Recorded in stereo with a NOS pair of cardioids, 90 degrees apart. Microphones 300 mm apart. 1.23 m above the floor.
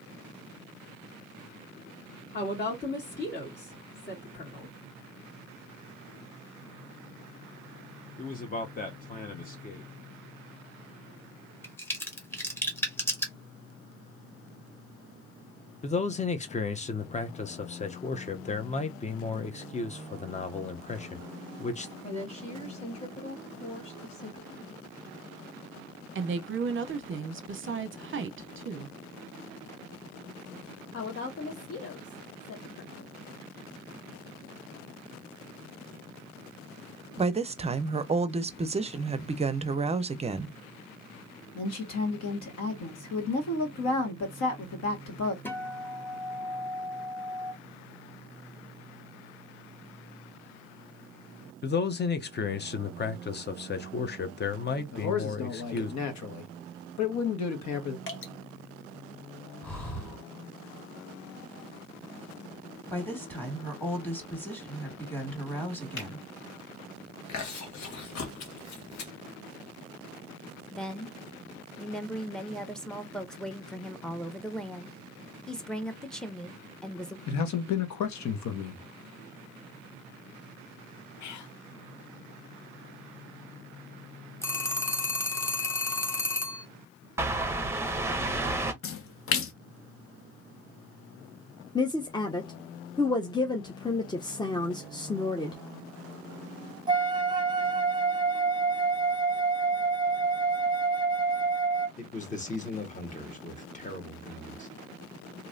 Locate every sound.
2.3 s a woman speaking: 35° left, 1.9 m
8.2 s a man speaking: 30° left, 0.8 m
11.6 s a crack: 10° left, 1.1 m
15.8 s a man speaking: 25° left, 0.7 m
22.0 s a woman speaking: 20° left, 2 m
26.1 s a woman speaking: 40° right, 0.7 m
30.9 s a woman speaking: 50° left, 1.0 m
37.2 s a woman speaking: 20° right, 0.6 m
41.5 s a woman speaking: 60° left, 1.7 m
45.5 s a guitar: 5° left, 0.8 m
51.6 s a man speaking: 35° left, 0.8 m
54.9 s a man speaking: 65° left, 1.3 m
58.1 s dripping: 40° left, 1.1 m
59.6 s breathing: 5° left, 2.0 m
62.9 s a woman speaking: 5° left, 1.9 m
66.0 s a finger snap: 55° left, 2.5 m
67.3 s chewing: 65° left, 1.3 m
70.7 s a woman speaking: straight ahead, 0.8 m
77.3 s a man speaking: 65° left, 1.1 m
81.2 s whispering: 70° left, 0.6 m
84.4 s a phone ringing: 10° left, 0.6 m
87.2 s a bird: 10° right, 0.8 m
88.8 s a splash: 50° left, 0.7 m
91.8 s a woman speaking: 15° left, 0.7 m
96.9 s a flute: 15° right, 0.9 m
102.0 s a man speaking: 25° left, 1.4 m